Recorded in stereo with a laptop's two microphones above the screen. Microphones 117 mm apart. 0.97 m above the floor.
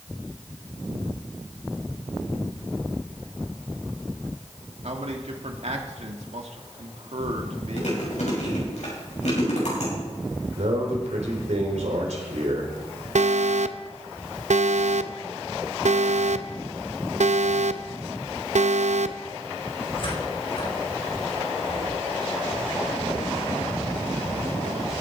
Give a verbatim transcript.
How many different accidents must occur to make it? No, the pretty things aren't here.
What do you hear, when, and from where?
4.8 s a man speaking: 65° right (ahead or behind), 2 m
7.8 s chewing: 75° left (ahead or behind), 7 m
10.6 s a man speaking: 80° right, 4 m
13.2 s an alarm: 80° right, 0.5 m
19.9 s a cupboard door: 50° left (ahead or behind), 3.5 m